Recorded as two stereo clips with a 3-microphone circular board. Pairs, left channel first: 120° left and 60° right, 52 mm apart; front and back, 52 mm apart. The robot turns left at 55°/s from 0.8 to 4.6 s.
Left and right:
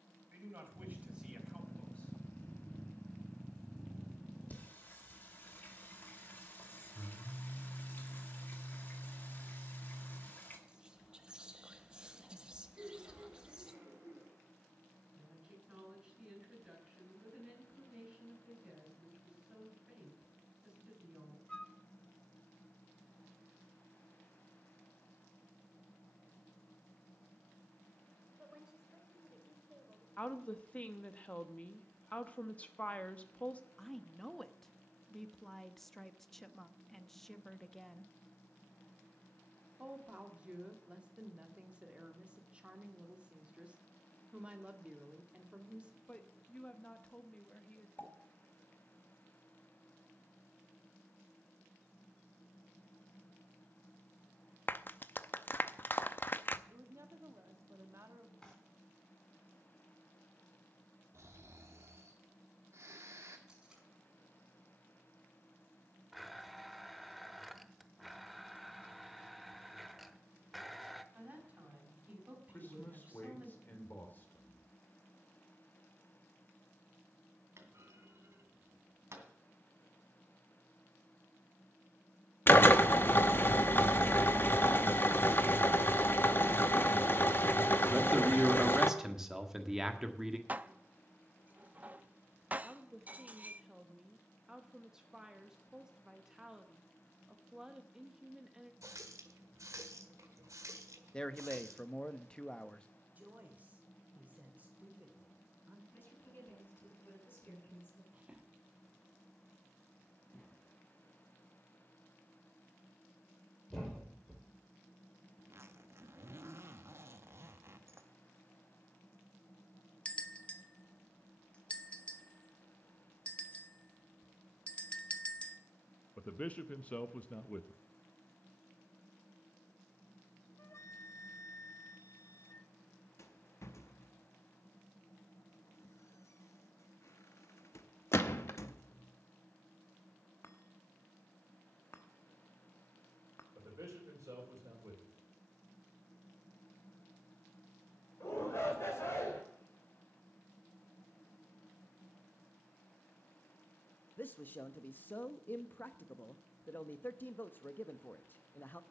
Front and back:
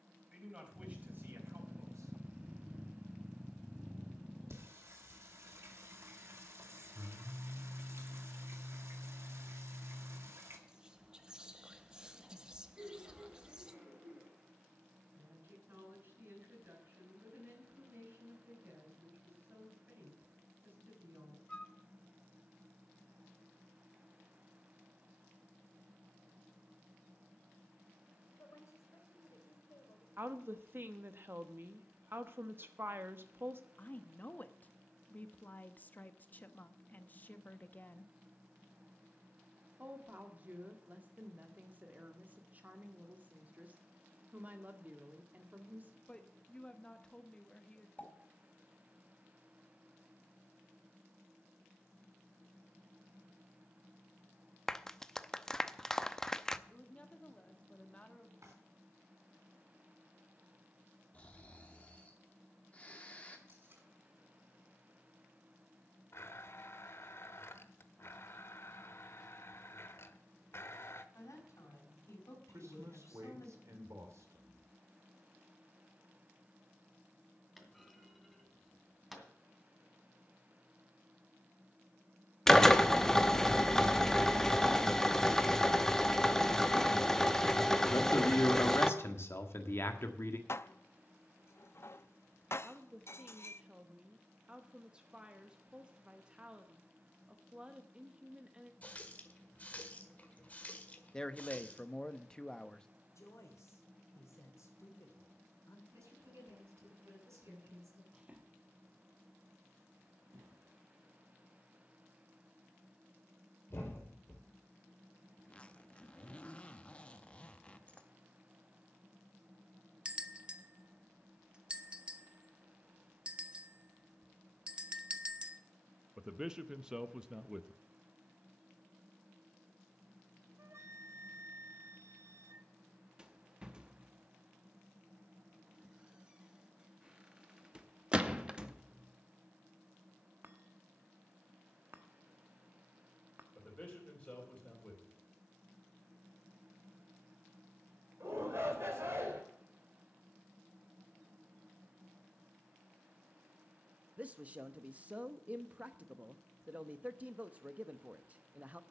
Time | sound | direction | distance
0.3 | a man speaking | 110° right | 3.5 m
4.5 | singing | 170° left | 1.9 m
10.7 | whispering | 115° right | 0.6 m
12.8 | laughter | 110° right | 5 m
15.2 | a woman speaking | 130° right | 6.5 m
21.5 | a flute | 55° left | 0.9 m
28.4 | a woman speaking | 15° left | 3 m
30.2 | a woman speaking | 170° left | 1.1 m
33.8 | a woman speaking | 35° left | 0.8 m
39.8 | a woman speaking | 125° right | 1.9 m
46.1 | a woman speaking | 60° left | 1.2 m
48.0 | a pop | 60° left | 5 m
54.7 | a clap | 75° left | 0.6 m
56.7 | a woman speaking | 60° right | 1.7 m
58.4 | a drawer | 165° right | 4 m
61.1 | snoring | 60° right | 2 m
63.5 | tape being pulled | 140° right | 6.5 m
66.1 | a blender | 30° left | 0.7 m
71.1 | a woman speaking | 5° right | 4 m
72.5 | a man speaking | 170° left | 3 m
77.6 | a clunk | 90° right | 2.5 m
82.5 | a drill | 80° left | 1.0 m
87.9 | a man speaking | 20° left | 1.6 m
90.5 | dishes clattering | 5° right | 0.6 m
92.6 | a woman speaking | 125° right | 1.1 m
98.8 | a running tap | 60° right | 1.7 m
101.1 | a man speaking | 60° left | 0.7 m
103.2 | a man speaking | 5° right | 3.5 m
105.9 | a woman speaking | 170° left | 7.5 m
108.1 | footsteps | 115° right | 1.1 m
113.7 | a thud | 40° left | 4 m
115.4 | a zipper | 60° right | 0.8 m
120.0 | a bell | 140° left | 0.9 m
126.2 | a man speaking | 120° left | 0.5 m
130.6 | a flute | 150° left | 0.7 m
133.2 | a rattle | 110° left | 0.8 m
138.1 | a gunshot | 115° left | 0.8 m
140.4 | a chime | 145° left | 1.1 m
143.6 | a man speaking | 65° right | 3.5 m
148.2 | a shout | 150° left | 3.5 m
154.2 | a man speaking | 135° left | 0.7 m